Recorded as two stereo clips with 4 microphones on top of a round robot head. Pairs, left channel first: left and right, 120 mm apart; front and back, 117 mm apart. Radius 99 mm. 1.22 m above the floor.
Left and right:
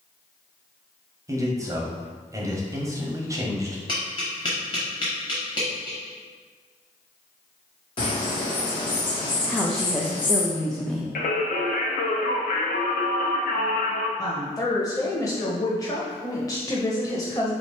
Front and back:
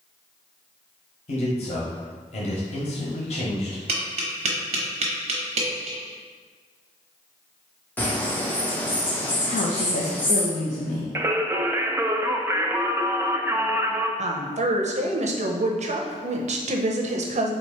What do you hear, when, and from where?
1.3 s a man speaking: 30° right, 1.2 m
3.9 s tapping: 155° left, 1.0 m
8.0 s a bird: 70° left, 0.9 m
9.5 s a woman speaking: 5° left, 0.6 m
11.2 s singing: 110° left, 0.5 m
14.2 s a woman speaking: 155° left, 0.8 m